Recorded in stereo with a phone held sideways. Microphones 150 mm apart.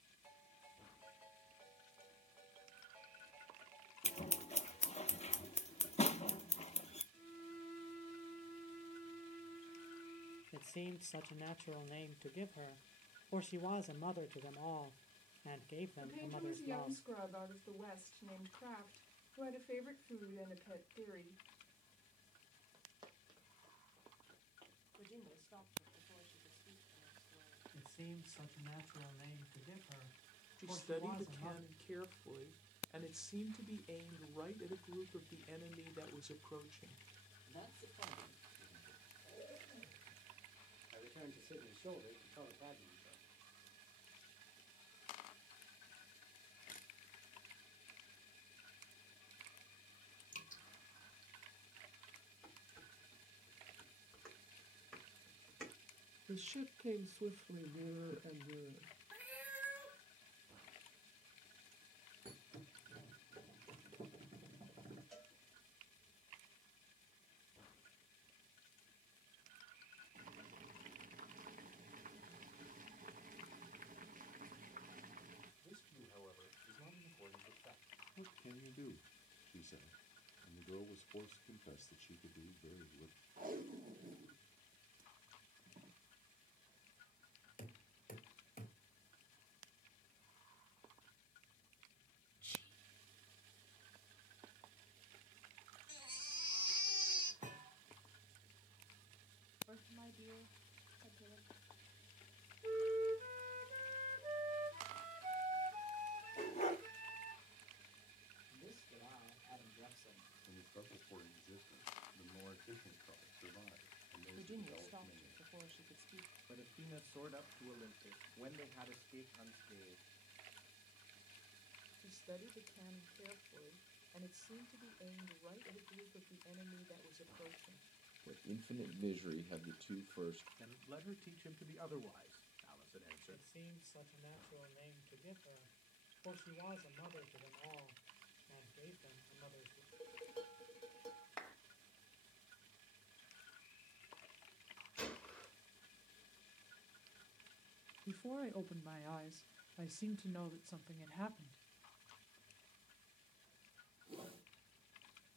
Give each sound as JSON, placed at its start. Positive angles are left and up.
{"t": 0.2, "sound": "a ringtone", "side_deg": -10, "distance_m": 4.0}
{"t": 4.0, "sound": "scissors", "side_deg": 45, "distance_m": 0.6}
{"t": 7.1, "sound": "a violin", "side_deg": 0, "distance_m": 2.5}
{"t": 10.5, "sound": "a man speaking", "side_deg": 55, "distance_m": 0.5}
{"t": 16.0, "sound": "a woman speaking", "side_deg": 10, "distance_m": 3.0}
{"t": 22.7, "sound": "footsteps", "side_deg": -25, "distance_m": 1.4}
{"t": 25.0, "sound": "a woman speaking", "side_deg": 5, "distance_m": 1.9}
{"t": 27.7, "sound": "a man speaking", "side_deg": 20, "distance_m": 3.0}
{"t": 30.6, "sound": "a woman speaking", "side_deg": -5, "distance_m": 0.9}
{"t": 37.5, "sound": "a man speaking", "side_deg": 40, "distance_m": 2.5}
{"t": 39.2, "sound": "a zipper", "side_deg": 20, "distance_m": 3.0}
{"t": 40.9, "sound": "a man speaking", "side_deg": -35, "distance_m": 2.5}
{"t": 46.7, "sound": "a camera shutter", "side_deg": 65, "distance_m": 0.6}
{"t": 50.3, "sound": "dripping", "side_deg": 55, "distance_m": 1.6}
{"t": 52.4, "sound": "dishes clattering", "side_deg": 5, "distance_m": 3.0}
{"t": 56.3, "sound": "a woman speaking", "side_deg": -50, "distance_m": 1.0}
{"t": 59.1, "sound": "a cat meowing", "side_deg": -10, "distance_m": 0.7}
{"t": 62.2, "sound": "a thud", "side_deg": -40, "distance_m": 4.0}
{"t": 65.1, "sound": "a cowbell", "side_deg": 0, "distance_m": 2.5}
{"t": 70.2, "sound": "boiling", "side_deg": -65, "distance_m": 0.6}
{"t": 75.6, "sound": "a man speaking", "side_deg": 5, "distance_m": 3.5}
{"t": 78.2, "sound": "a man speaking", "side_deg": 50, "distance_m": 0.7}
{"t": 83.4, "sound": "tape being pulled", "side_deg": -70, "distance_m": 0.8}
{"t": 87.6, "sound": "knocking", "side_deg": 65, "distance_m": 1.6}
{"t": 92.4, "sound": "whispering", "side_deg": 10, "distance_m": 0.9}
{"t": 95.9, "sound": "a baby crying", "side_deg": -30, "distance_m": 1.5}
{"t": 97.4, "sound": "a thud", "side_deg": -55, "distance_m": 0.9}
{"t": 99.7, "sound": "a woman speaking", "side_deg": -20, "distance_m": 1.4}
{"t": 102.6, "sound": "a flute", "side_deg": -55, "distance_m": 1.7}
{"t": 106.4, "sound": "a dog barking", "side_deg": 50, "distance_m": 2.0}
{"t": 108.5, "sound": "a man speaking", "side_deg": -25, "distance_m": 3.5}
{"t": 110.5, "sound": "a man speaking", "side_deg": 30, "distance_m": 1.4}
{"t": 114.4, "sound": "a woman speaking", "side_deg": -40, "distance_m": 0.6}
{"t": 116.5, "sound": "a man speaking", "side_deg": -15, "distance_m": 1.3}
{"t": 122.0, "sound": "a woman speaking", "side_deg": -25, "distance_m": 0.9}
{"t": 128.3, "sound": "a man speaking", "side_deg": -40, "distance_m": 0.6}
{"t": 130.6, "sound": "a man speaking", "side_deg": -15, "distance_m": 1.0}
{"t": 133.3, "sound": "a man speaking", "side_deg": 50, "distance_m": 1.4}
{"t": 139.9, "sound": "dishes clattering", "side_deg": 35, "distance_m": 2.0}
{"t": 141.4, "sound": "a clap", "side_deg": 10, "distance_m": 1.2}
{"t": 145.0, "sound": "a gunshot", "side_deg": 10, "distance_m": 0.7}
{"t": 148.1, "sound": "a woman speaking", "side_deg": 0, "distance_m": 0.5}
{"t": 154.1, "sound": "a whoosh", "side_deg": -35, "distance_m": 0.7}